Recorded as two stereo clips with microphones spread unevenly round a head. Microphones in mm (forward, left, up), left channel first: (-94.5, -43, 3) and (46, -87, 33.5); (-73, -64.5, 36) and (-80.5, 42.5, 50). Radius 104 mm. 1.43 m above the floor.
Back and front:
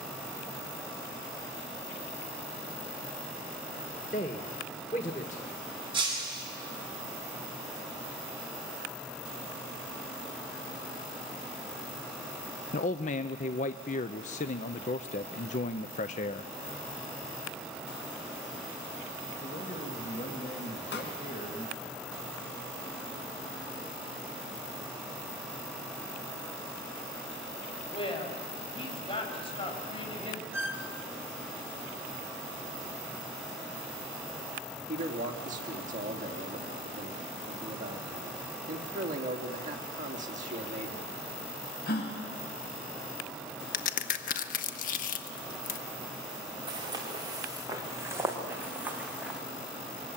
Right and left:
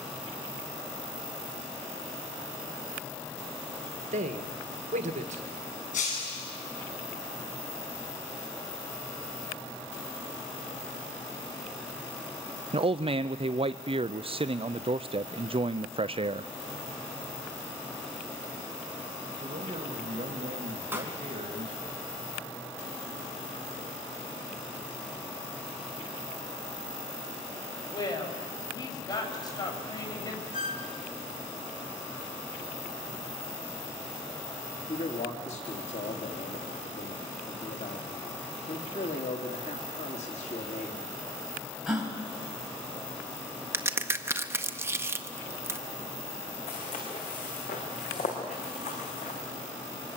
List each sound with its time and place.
4.1 s a man speaking: 105° left, 1.3 m
5.9 s breaking glass: 75° right, 9 m
12.7 s a man speaking: 135° left, 0.5 m
19.4 s a man speaking: 115° left, 2.5 m
20.9 s a pop: 160° left, 3.5 m
27.9 s a woman speaking: 140° right, 7.5 m
30.5 s a squeak: 90° right, 2.5 m
34.9 s a man speaking: 55° right, 3.5 m
41.9 s a gasp: 175° left, 8 m
43.7 s a crack: 135° left, 0.9 m
46.7 s footsteps: 75° right, 6.5 m; by 49.4 s 100° right, 5.5 m